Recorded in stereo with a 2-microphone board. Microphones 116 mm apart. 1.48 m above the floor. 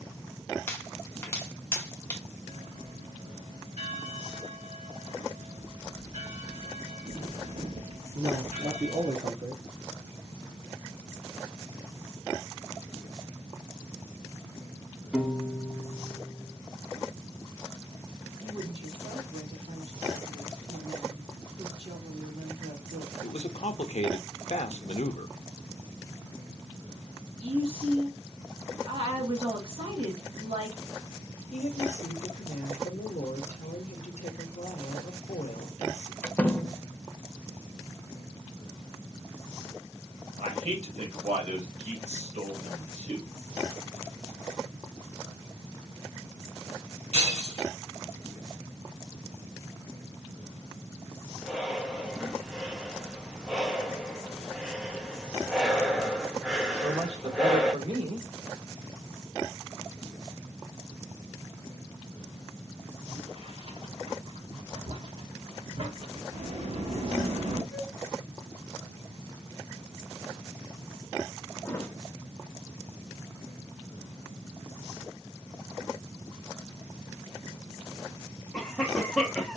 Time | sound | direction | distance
0.7 | a pop | 20° left (ahead or behind) | 1.0 m
2.5 | a bell | 80° right | 2.5 m
8.2 | a man speaking | 60° right (ahead or behind) | 0.7 m
15.1 | a piano | 10° right (ahead or behind) | 0.9 m
18.4 | a woman speaking | 55° right (ahead or behind) | 2.5 m
23.2 | a man speaking | 70° left (ahead or behind) | 0.7 m
27.4 | a woman speaking | 55° right (ahead or behind) | 1.9 m
31.5 | a woman speaking | 85° left | 0.7 m
36.2 | a door slam | 15° left (ahead or behind) | 0.6 m
40.4 | a man speaking | 85° right | 2.5 m
47.1 | breaking glass | 60° right (ahead or behind) | 2 m
51.4 | breathing | 5° right (ahead or behind) | 1.0 m
56.7 | a man speaking | 70° right (ahead or behind) | 2.5 m
63.1 | boiling | 60° right (ahead or behind) | 3.5 m
66.3 | a sliding door | 75° right (ahead or behind) | 3 m
67.7 | a flute | 15° left (ahead or behind) | 1.9 m
71.6 | a thud | 20° left (ahead or behind) | 1.4 m
78.5 | a cough | 5° right (ahead or behind) | 1.2 m